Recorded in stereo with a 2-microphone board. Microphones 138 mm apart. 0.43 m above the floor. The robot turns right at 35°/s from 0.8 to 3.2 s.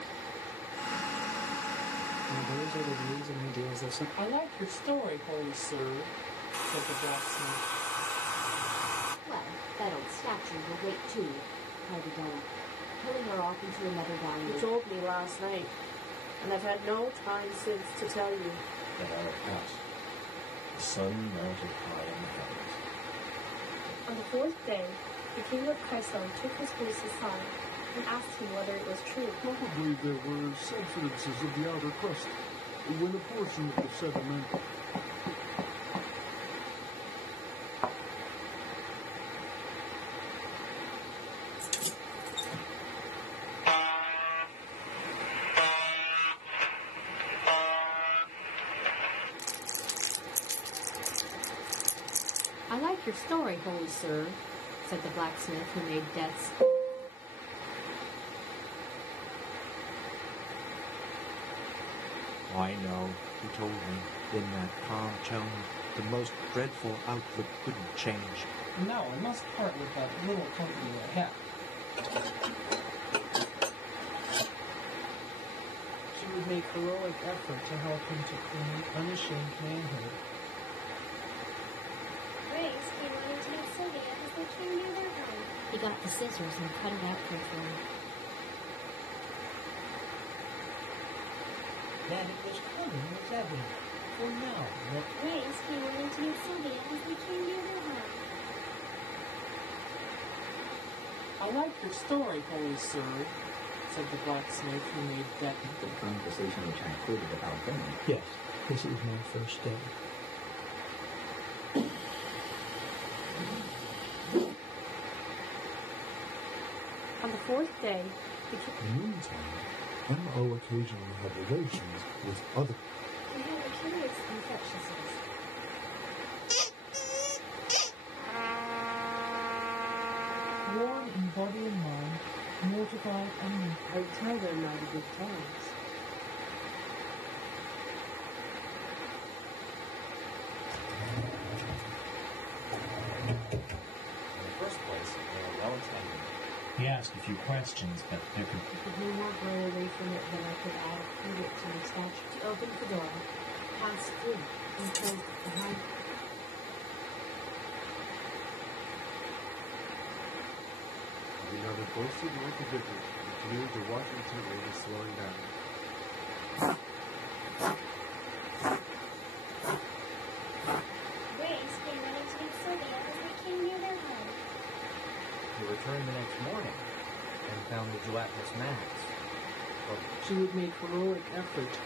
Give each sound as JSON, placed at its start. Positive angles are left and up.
{"t": 2.3, "sound": "a man speaking", "azimuth_deg": -30, "distance_m": 1.3}
{"t": 4.2, "sound": "a woman speaking", "side_deg": 70, "distance_m": 2.5}
{"t": 6.5, "sound": "a hair dryer", "side_deg": 15, "distance_m": 0.6}
{"t": 9.3, "sound": "a woman speaking", "side_deg": 25, "distance_m": 1.3}
{"t": 14.5, "sound": "a woman speaking", "side_deg": -20, "distance_m": 1.5}
{"t": 19.0, "sound": "a man speaking", "side_deg": 55, "distance_m": 1.9}
{"t": 24.1, "sound": "a woman speaking", "side_deg": 10, "distance_m": 1.9}
{"t": 29.4, "sound": "a man speaking", "side_deg": 30, "distance_m": 0.8}
{"t": 33.5, "sound": "knocking", "side_deg": 20, "distance_m": 1.9}
{"t": 37.8, "sound": "a thud", "side_deg": -10, "distance_m": 0.5}
{"t": 41.6, "sound": "keys jangling", "side_deg": 45, "distance_m": 1.1}
{"t": 43.7, "sound": "a buzzer", "side_deg": 60, "distance_m": 1.2}
{"t": 49.4, "sound": "crumpling", "side_deg": -20, "distance_m": 0.7}
{"t": 52.7, "sound": "a woman speaking", "side_deg": 5, "distance_m": 0.7}
{"t": 56.6, "sound": "a piano", "side_deg": -30, "distance_m": 0.5}
{"t": 62.5, "sound": "a man speaking", "side_deg": 0, "distance_m": 0.8}
{"t": 68.8, "sound": "a man speaking", "side_deg": 50, "distance_m": 2.5}
{"t": 72.0, "sound": "dishes clattering", "side_deg": -35, "distance_m": 0.7}
{"t": 76.1, "sound": "a woman speaking", "side_deg": 15, "distance_m": 1.5}
{"t": 82.4, "sound": "a woman speaking", "side_deg": 70, "distance_m": 2.0}
{"t": 85.7, "sound": "a woman speaking", "side_deg": 35, "distance_m": 0.9}
{"t": 92.1, "sound": "a man speaking", "side_deg": -50, "distance_m": 1.7}
{"t": 95.1, "sound": "a woman speaking", "side_deg": -40, "distance_m": 1.7}
{"t": 101.4, "sound": "a woman speaking", "side_deg": 30, "distance_m": 2.0}
{"t": 105.6, "sound": "a man speaking", "side_deg": 10, "distance_m": 1.4}
{"t": 108.1, "sound": "a man speaking", "side_deg": 45, "distance_m": 1.3}
{"t": 111.8, "sound": "a whoosh", "side_deg": -40, "distance_m": 0.6}
{"t": 117.2, "sound": "a woman speaking", "side_deg": 15, "distance_m": 0.7}
{"t": 118.8, "sound": "a man speaking", "side_deg": -40, "distance_m": 1.0}
{"t": 121.7, "sound": "a snare drum", "side_deg": -50, "distance_m": 0.7}
{"t": 123.3, "sound": "a woman speaking", "side_deg": 55, "distance_m": 2.5}
{"t": 126.5, "sound": "a squeak", "side_deg": 60, "distance_m": 0.6}
{"t": 128.1, "sound": "a trumpet", "side_deg": -15, "distance_m": 0.7}
{"t": 130.7, "sound": "a woman speaking", "side_deg": 55, "distance_m": 2.0}
{"t": 133.9, "sound": "a woman speaking", "side_deg": -20, "distance_m": 1.2}
{"t": 140.7, "sound": "a drawer", "side_deg": -70, "distance_m": 1.4}
{"t": 144.3, "sound": "a man speaking", "side_deg": -45, "distance_m": 1.4}
{"t": 146.8, "sound": "a man speaking", "side_deg": 70, "distance_m": 2.5}
{"t": 148.7, "sound": "a woman speaking", "side_deg": 40, "distance_m": 1.7}
{"t": 152.3, "sound": "a woman speaking", "side_deg": 30, "distance_m": 1.6}
{"t": 154.8, "sound": "keys jangling", "side_deg": 25, "distance_m": 1.8}
{"t": 161.4, "sound": "a man speaking", "side_deg": 15, "distance_m": 0.8}
{"t": 166.6, "sound": "footsteps", "side_deg": -25, "distance_m": 0.7}
{"t": 171.3, "sound": "a woman speaking", "side_deg": 40, "distance_m": 2.5}
{"t": 175.6, "sound": "a man speaking", "side_deg": 15, "distance_m": 1.7}
{"t": 180.2, "sound": "a woman speaking", "side_deg": 0, "distance_m": 0.8}